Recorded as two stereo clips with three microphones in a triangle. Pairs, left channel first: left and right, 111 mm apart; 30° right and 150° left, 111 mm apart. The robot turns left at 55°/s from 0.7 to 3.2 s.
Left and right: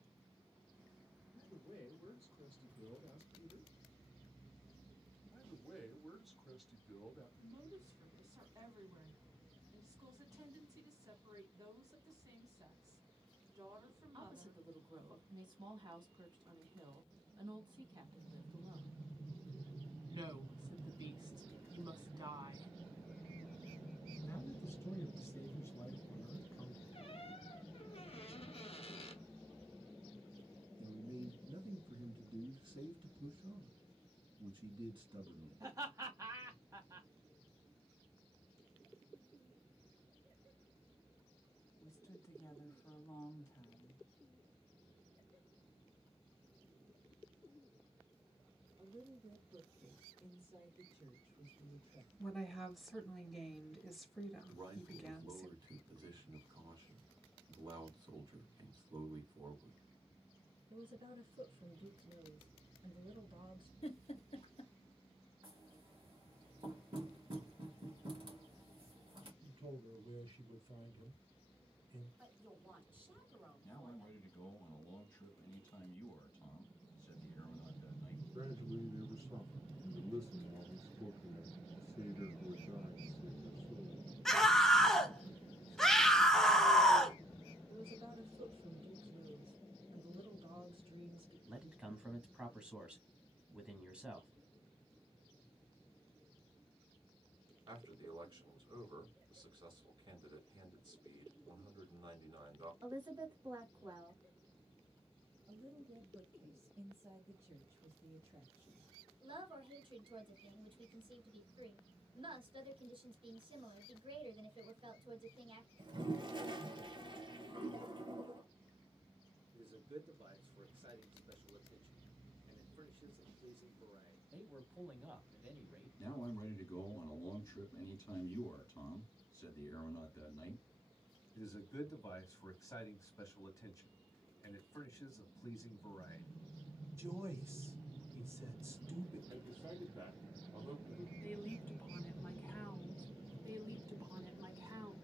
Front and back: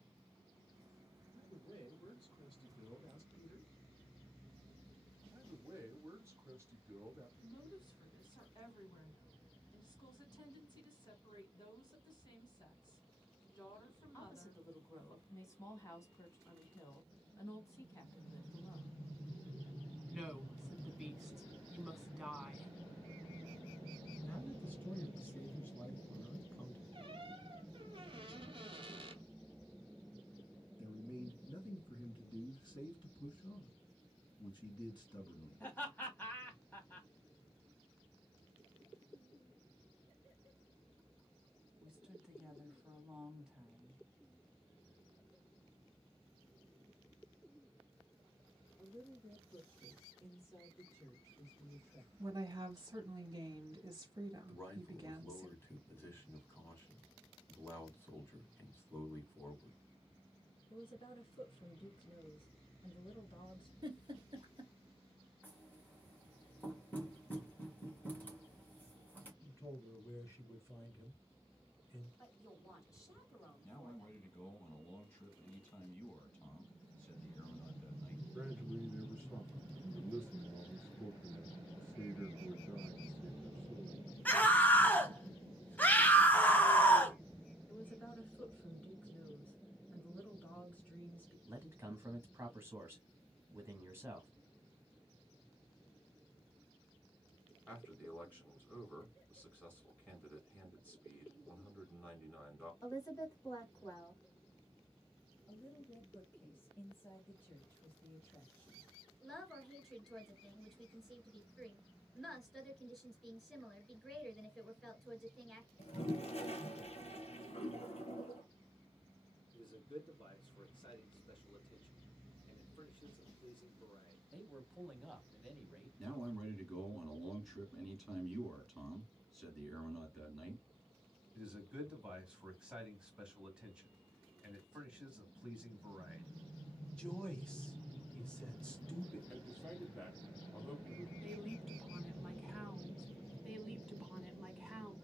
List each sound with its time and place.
1.3 s a man speaking: 15° left, 1.8 m; by 3.7 s 85° right, 1.8 m
5.3 s a man speaking: straight behind, 1.4 m
7.4 s a woman speaking: 50° right, 1.8 m
14.1 s a woman speaking: 80° right, 1.2 m
20.1 s a woman speaking: 120° right, 2 m
24.2 s a man speaking: 35° left, 2 m
26.9 s a squeak: 115° left, 0.7 m
30.8 s a man speaking: 65° right, 3 m
35.6 s laughter: 85° right, 1.4 m
41.8 s a woman speaking: 70° left, 1.5 m
48.8 s a woman speaking: 80° right, 1.9 m
52.2 s a woman speaking: 175° right, 1.1 m
54.5 s a man speaking: 85° right, 1.8 m
60.7 s a woman speaking: 60° right, 2 m
63.8 s a giggle: 105° left, 0.9 m
65.4 s knocking: 100° right, 2 m
69.4 s a man speaking: 85° right, 2.5 m
72.2 s a woman speaking: 35° right, 1.7 m
73.6 s a man speaking: 25° left, 2 m
78.3 s a man speaking: 115° right, 1.8 m
84.2 s a scream: 10° left, 1.0 m
87.7 s a woman speaking: 105° right, 2.5 m
91.5 s a man speaking: 160° right, 1.4 m
97.7 s a man speaking: 105° right, 2.5 m
102.8 s a woman speaking: 70° right, 2.0 m
105.5 s a woman speaking: 80° right, 1.5 m
109.2 s a woman speaking: 115° right, 2.5 m
115.8 s a toilet flushing: 45° right, 0.7 m
119.5 s a man speaking: 65° right, 2 m
124.3 s a man speaking: 130° right, 1.0 m
126.0 s a man speaking: 50° left, 1.9 m
131.3 s a man speaking: 75° left, 1.5 m
137.0 s a man speaking: 100° right, 1.2 m
139.3 s a man speaking: 110° right, 1.3 m
141.2 s a woman speaking: 55° left, 1.0 m
143.4 s a woman speaking: 130° right, 1.2 m